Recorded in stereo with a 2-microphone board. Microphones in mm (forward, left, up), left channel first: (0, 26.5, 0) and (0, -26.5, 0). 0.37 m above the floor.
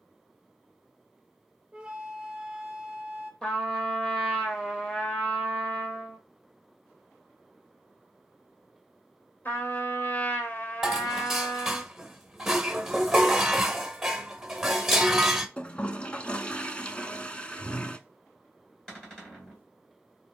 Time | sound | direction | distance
1.7 | a flute | 15° right (ahead or behind) | 0.8 m
3.4 | a trumpet | 10° left (ahead or behind) | 1.8 m
9.4 | a trumpet | 40° left (ahead or behind) | 1.3 m
10.8 | dishes clattering | 10° right (ahead or behind) | 0.9 m
15.6 | a toilet flushing | 25° left (ahead or behind) | 0.6 m
18.9 | a cupboard door | 15° left (ahead or behind) | 1.9 m